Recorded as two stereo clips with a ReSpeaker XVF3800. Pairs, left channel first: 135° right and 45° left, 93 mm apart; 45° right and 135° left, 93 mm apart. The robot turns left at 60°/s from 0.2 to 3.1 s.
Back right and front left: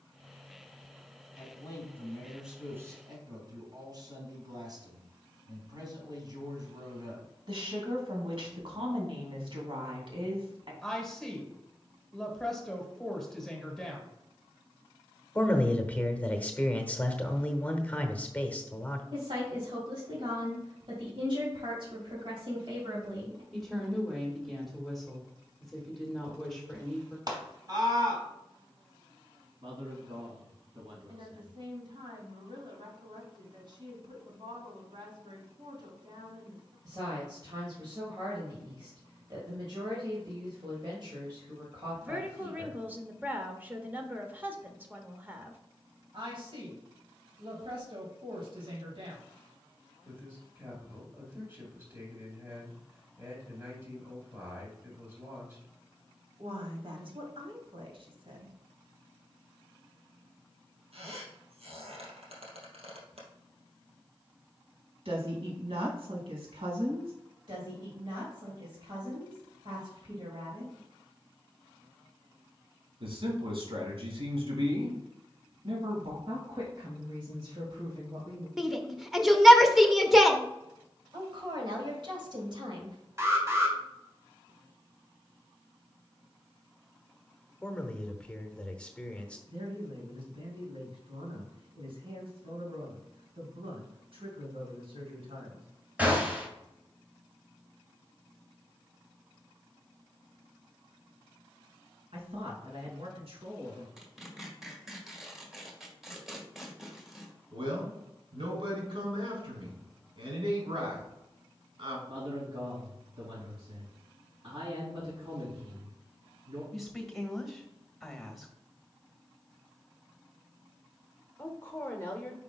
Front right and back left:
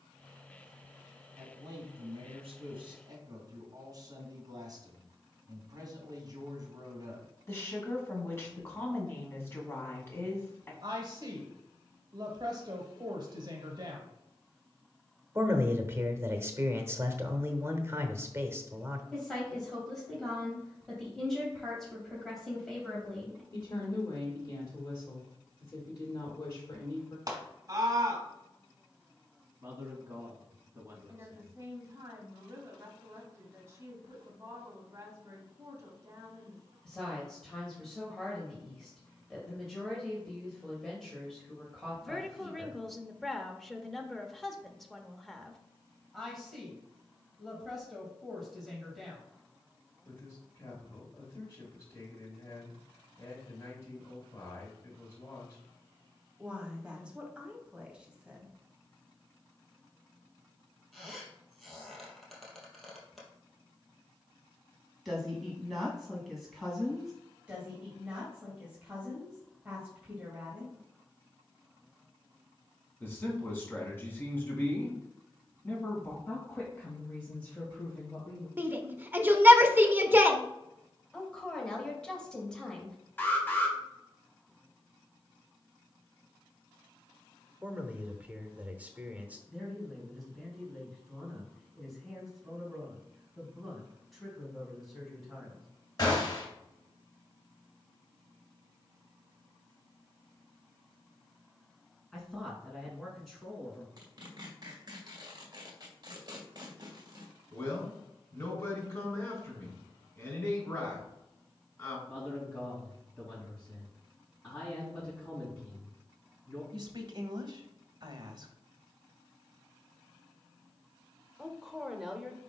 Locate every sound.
1.4 s a man speaking: 165° right, 2.5 m; by 7.3 s 90° left, 2.5 m
7.5 s a woman speaking: 20° left, 2.5 m
10.8 s a woman speaking: 140° left, 1.5 m
15.3 s a man speaking: 165° left, 1.0 m
19.1 s a woman speaking: 40° left, 2.5 m
23.5 s a woman speaking: 45° right, 1.7 m
27.3 s a scream: 85° left, 2.5 m
29.6 s a man speaking: 70° left, 2.5 m
31.1 s a woman speaking: 75° left, 2.5 m
36.9 s a woman speaking: 40° left, 1.9 m
42.0 s a woman speaking: 35° left, 0.9 m
46.1 s a woman speaking: 45° left, 2.0 m
50.0 s a man speaking: 5° right, 2.0 m
56.4 s a woman speaking: 55° left, 1.9 m
60.9 s a squeak: 45° left, 2.5 m
65.0 s a woman speaking: 45° left, 3.5 m
67.5 s a woman speaking: 60° left, 2 m
73.0 s a man speaking: 25° left, 3 m
76.3 s a woman speaking: 25° left, 1.9 m
78.6 s a shout: 130° left, 0.8 m
81.1 s a woman speaking: 35° left, 1.8 m
83.2 s an alarm: 10° left, 1.6 m
87.6 s a man speaking: 170° left, 0.9 m
89.5 s a man speaking: 45° left, 3 m
96.0 s a gunshot: 25° right, 2 m
102.1 s a man speaking: 40° left, 3.5 m
104.0 s tearing paper: 130° left, 1.9 m
107.5 s a man speaking: 15° left, 3 m
112.1 s a man speaking: 30° left, 3 m
116.7 s a woman speaking: 135° left, 1.8 m
121.4 s a woman speaking: 145° right, 0.9 m